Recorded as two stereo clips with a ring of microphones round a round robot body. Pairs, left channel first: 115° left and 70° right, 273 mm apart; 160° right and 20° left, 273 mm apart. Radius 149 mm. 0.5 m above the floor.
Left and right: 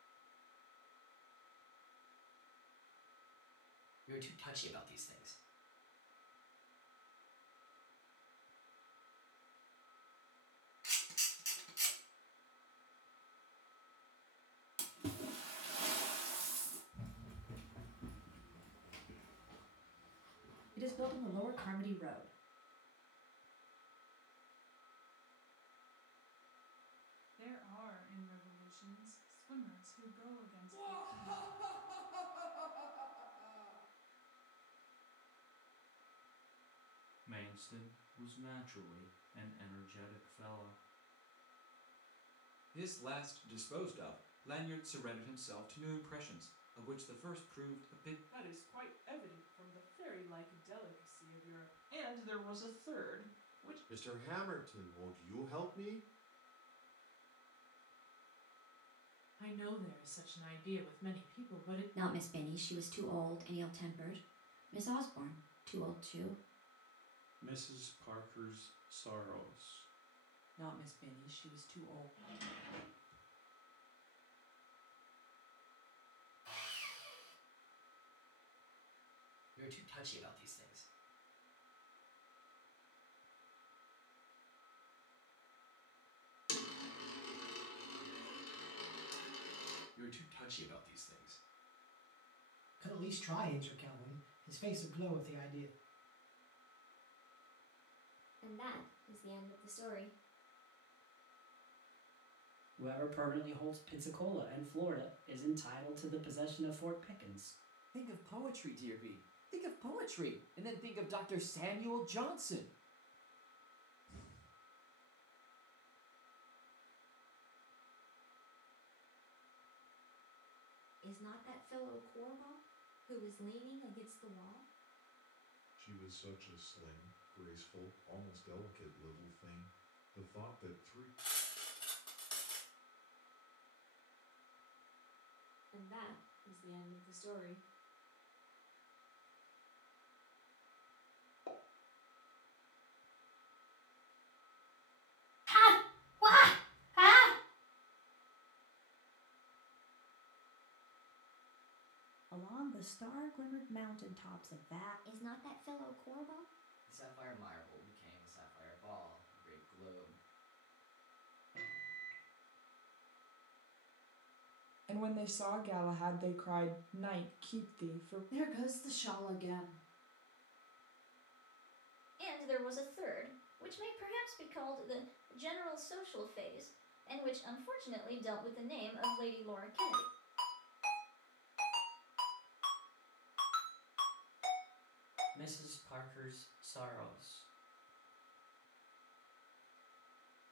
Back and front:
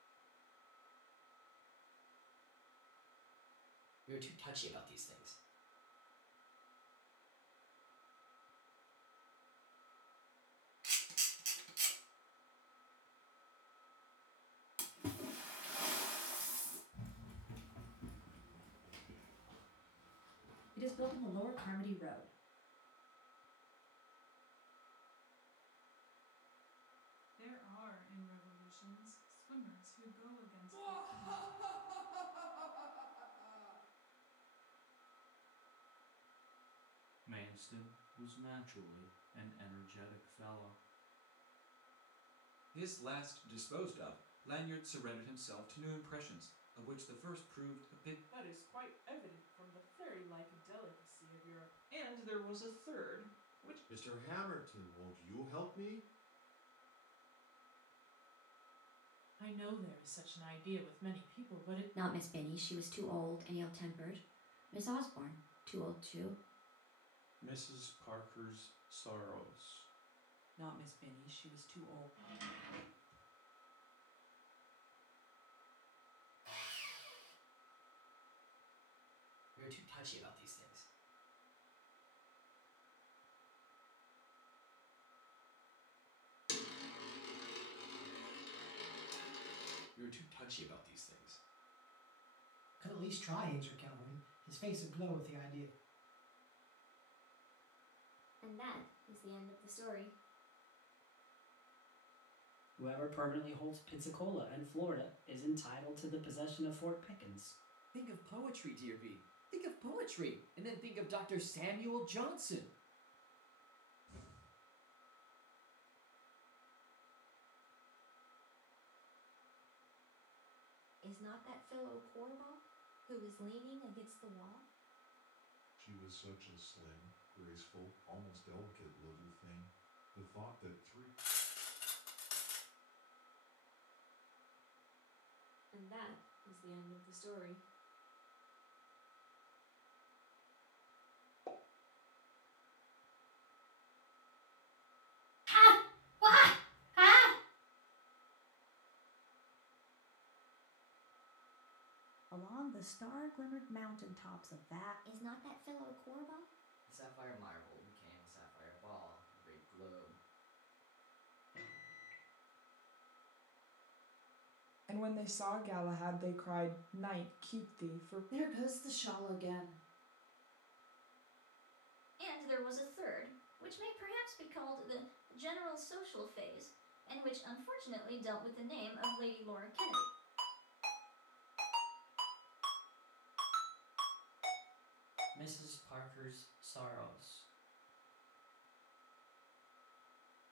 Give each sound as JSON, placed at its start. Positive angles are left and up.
{"t": 4.1, "sound": "a man speaking", "azimuth_deg": 90, "distance_m": 1.1}
{"t": 10.8, "sound": "a camera shutter", "azimuth_deg": 35, "distance_m": 1.3}
{"t": 14.8, "sound": "a splash", "azimuth_deg": -50, "distance_m": 1.0}
{"t": 16.9, "sound": "running footsteps", "azimuth_deg": -160, "distance_m": 1.0}
{"t": 20.8, "sound": "a woman speaking", "azimuth_deg": -115, "distance_m": 1.0}
{"t": 27.4, "sound": "a woman speaking", "azimuth_deg": -140, "distance_m": 1.0}
{"t": 30.7, "sound": "laughter", "azimuth_deg": 60, "distance_m": 1.9}
{"t": 37.3, "sound": "a man speaking", "azimuth_deg": 55, "distance_m": 2.5}
{"t": 42.7, "sound": "a man speaking", "azimuth_deg": 20, "distance_m": 1.5}
{"t": 48.3, "sound": "a woman speaking", "azimuth_deg": 40, "distance_m": 1.9}
{"t": 51.9, "sound": "a woman speaking", "azimuth_deg": -5, "distance_m": 1.4}
{"t": 53.9, "sound": "a man speaking", "azimuth_deg": -160, "distance_m": 1.1}
{"t": 59.4, "sound": "a woman speaking", "azimuth_deg": 65, "distance_m": 2.0}
{"t": 62.0, "sound": "a woman speaking", "azimuth_deg": -55, "distance_m": 1.0}
{"t": 67.4, "sound": "a man speaking", "azimuth_deg": -90, "distance_m": 0.7}
{"t": 70.6, "sound": "a woman speaking", "azimuth_deg": 55, "distance_m": 1.0}
{"t": 72.2, "sound": "a drawer", "azimuth_deg": 40, "distance_m": 1.1}
{"t": 76.5, "sound": "sawing", "azimuth_deg": 85, "distance_m": 2.5}
{"t": 79.6, "sound": "a man speaking", "azimuth_deg": 45, "distance_m": 2.0}
{"t": 86.5, "sound": "a dropped coin", "azimuth_deg": 150, "distance_m": 0.7}
{"t": 90.0, "sound": "a man speaking", "azimuth_deg": 135, "distance_m": 0.9}
{"t": 92.8, "sound": "a man speaking", "azimuth_deg": 85, "distance_m": 1.6}
{"t": 98.4, "sound": "a woman speaking", "azimuth_deg": 100, "distance_m": 1.3}
{"t": 102.8, "sound": "a man speaking", "azimuth_deg": -105, "distance_m": 1.0}
{"t": 107.9, "sound": "a man speaking", "azimuth_deg": 0, "distance_m": 0.7}
{"t": 114.1, "sound": "an explosion", "azimuth_deg": 65, "distance_m": 1.5}
{"t": 121.0, "sound": "a woman speaking", "azimuth_deg": 65, "distance_m": 2.0}
{"t": 125.8, "sound": "a man speaking", "azimuth_deg": 55, "distance_m": 2.0}
{"t": 131.2, "sound": "cutlery clinking", "azimuth_deg": -175, "distance_m": 0.6}
{"t": 135.7, "sound": "a woman speaking", "azimuth_deg": 65, "distance_m": 2.0}
{"t": 141.5, "sound": "a pop", "azimuth_deg": 125, "distance_m": 0.7}
{"t": 145.5, "sound": "a scream", "azimuth_deg": 35, "distance_m": 1.7}
{"t": 152.3, "sound": "a woman speaking", "azimuth_deg": 140, "distance_m": 0.7}
{"t": 155.1, "sound": "a woman speaking", "azimuth_deg": 65, "distance_m": 0.7}
{"t": 156.9, "sound": "a man speaking", "azimuth_deg": 75, "distance_m": 2.0}
{"t": 161.6, "sound": "a microwave", "azimuth_deg": -115, "distance_m": 0.6}
{"t": 164.9, "sound": "a woman speaking", "azimuth_deg": -40, "distance_m": 0.7}
{"t": 168.3, "sound": "a woman speaking", "azimuth_deg": 65, "distance_m": 1.0}
{"t": 172.2, "sound": "a woman speaking", "azimuth_deg": 55, "distance_m": 2.0}
{"t": 179.0, "sound": "a ringtone", "azimuth_deg": 90, "distance_m": 1.7}
{"t": 185.3, "sound": "a man speaking", "azimuth_deg": 55, "distance_m": 1.9}